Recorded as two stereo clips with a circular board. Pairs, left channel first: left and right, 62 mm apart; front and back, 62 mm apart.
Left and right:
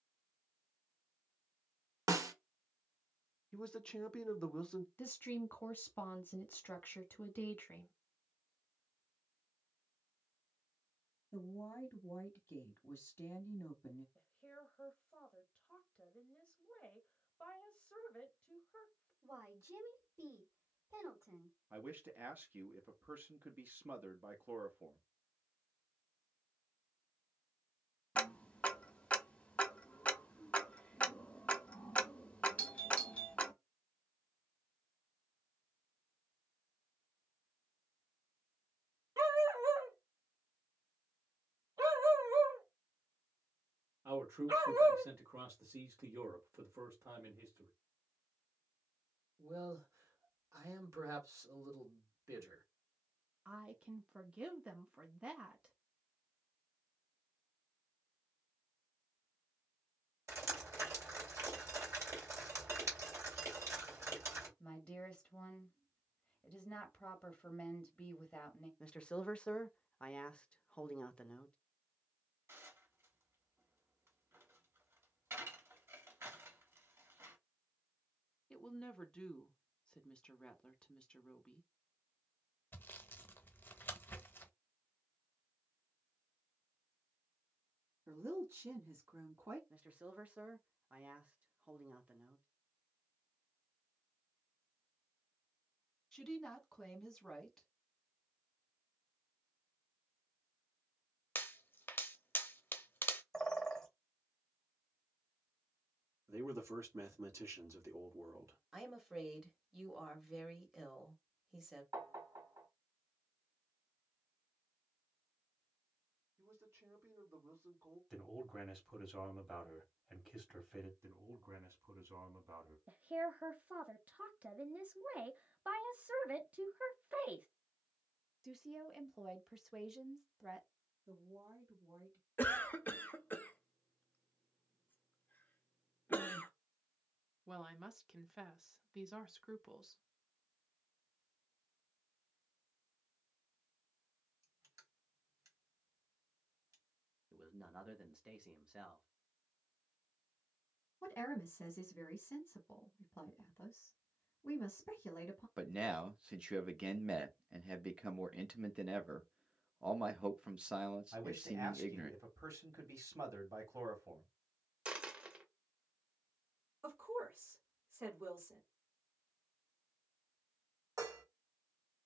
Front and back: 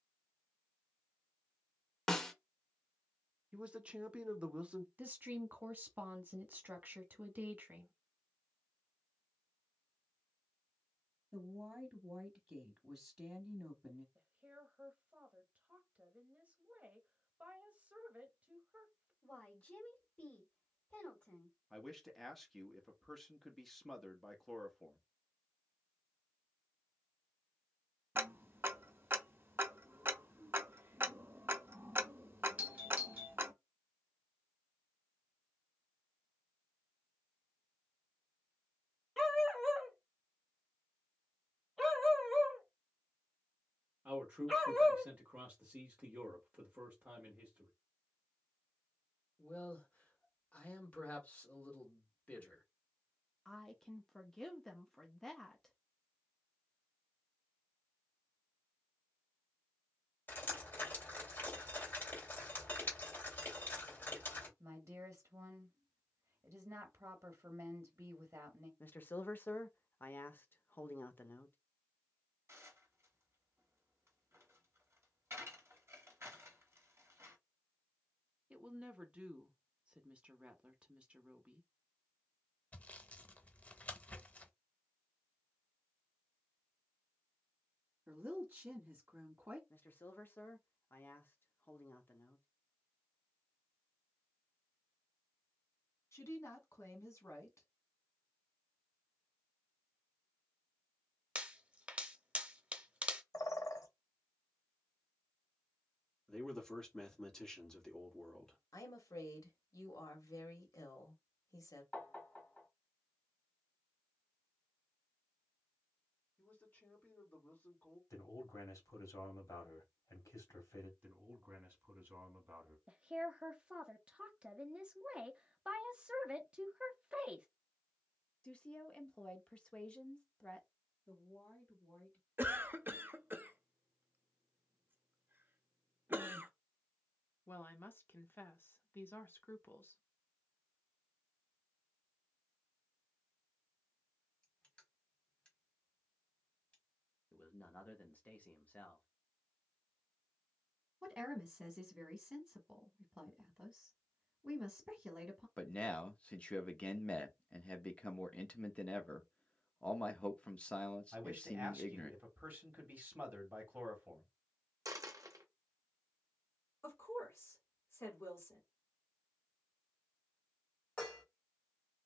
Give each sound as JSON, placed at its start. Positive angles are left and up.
{"t": 2.1, "sound": "a snare drum", "azimuth_deg": -80, "distance_m": 0.8}
{"t": 3.5, "sound": "a man speaking", "azimuth_deg": 140, "distance_m": 0.6}
{"t": 5.0, "sound": "a woman speaking", "azimuth_deg": 135, "distance_m": 1.0}
{"t": 11.3, "sound": "a woman speaking", "azimuth_deg": 110, "distance_m": 0.8}
{"t": 14.2, "sound": "a woman speaking", "azimuth_deg": 140, "distance_m": 1.1}
{"t": 19.2, "sound": "a woman speaking", "azimuth_deg": -55, "distance_m": 2.0}
{"t": 21.7, "sound": "a man speaking", "azimuth_deg": -85, "distance_m": 0.9}
{"t": 28.1, "sound": "ticking", "azimuth_deg": 150, "distance_m": 0.5}
{"t": 32.6, "sound": "a doorbell", "azimuth_deg": 135, "distance_m": 1.1}
{"t": 39.2, "sound": "a dog barking", "azimuth_deg": -85, "distance_m": 1.2}
{"t": 44.0, "sound": "a man speaking", "azimuth_deg": -120, "distance_m": 1.2}
{"t": 49.4, "sound": "a man speaking", "azimuth_deg": -60, "distance_m": 1.9}
{"t": 53.5, "sound": "a woman speaking", "azimuth_deg": -60, "distance_m": 0.7}
{"t": 60.3, "sound": "dripping", "azimuth_deg": -50, "distance_m": 2.0}
{"t": 64.6, "sound": "a woman speaking", "azimuth_deg": 155, "distance_m": 0.8}
{"t": 68.8, "sound": "a man speaking", "azimuth_deg": 30, "distance_m": 0.6}
{"t": 72.5, "sound": "dishes clattering", "azimuth_deg": -135, "distance_m": 1.3}
{"t": 78.5, "sound": "a woman speaking", "azimuth_deg": 135, "distance_m": 0.6}
{"t": 82.7, "sound": "sawing", "azimuth_deg": 55, "distance_m": 0.6}
{"t": 88.1, "sound": "a woman speaking", "azimuth_deg": -130, "distance_m": 1.5}
{"t": 89.7, "sound": "a man speaking", "azimuth_deg": -30, "distance_m": 0.9}
{"t": 96.1, "sound": "a woman speaking", "azimuth_deg": 5, "distance_m": 1.6}
{"t": 101.3, "sound": "a pop", "azimuth_deg": 125, "distance_m": 0.6}
{"t": 103.3, "sound": "a bird", "azimuth_deg": 10, "distance_m": 0.9}
{"t": 106.3, "sound": "a man speaking", "azimuth_deg": -75, "distance_m": 1.5}
{"t": 108.7, "sound": "a woman speaking", "azimuth_deg": -10, "distance_m": 1.4}
{"t": 111.9, "sound": "tapping", "azimuth_deg": -65, "distance_m": 1.9}
{"t": 116.4, "sound": "a man speaking", "azimuth_deg": -55, "distance_m": 2.5}
{"t": 118.1, "sound": "a man speaking", "azimuth_deg": -10, "distance_m": 2.0}
{"t": 121.0, "sound": "a man speaking", "azimuth_deg": -120, "distance_m": 1.8}
{"t": 122.9, "sound": "a woman speaking", "azimuth_deg": -125, "distance_m": 0.7}
{"t": 128.4, "sound": "a woman speaking", "azimuth_deg": -20, "distance_m": 0.7}
{"t": 131.1, "sound": "a woman speaking", "azimuth_deg": -60, "distance_m": 2.0}
{"t": 132.4, "sound": "a cough", "azimuth_deg": 135, "distance_m": 0.6}
{"t": 137.5, "sound": "a woman speaking", "azimuth_deg": -10, "distance_m": 0.7}
{"t": 144.4, "sound": "crushing", "azimuth_deg": -70, "distance_m": 1.9}
{"t": 147.3, "sound": "a man speaking", "azimuth_deg": -30, "distance_m": 0.9}
{"t": 151.0, "sound": "a woman speaking", "azimuth_deg": 120, "distance_m": 1.0}
{"t": 155.6, "sound": "a man speaking", "azimuth_deg": -35, "distance_m": 0.6}
{"t": 161.1, "sound": "a man speaking", "azimuth_deg": -120, "distance_m": 1.7}
{"t": 164.8, "sound": "a dropped coin", "azimuth_deg": -160, "distance_m": 0.7}
{"t": 166.8, "sound": "a woman speaking", "azimuth_deg": -40, "distance_m": 2.0}
{"t": 171.0, "sound": "dishes clattering", "azimuth_deg": -70, "distance_m": 1.6}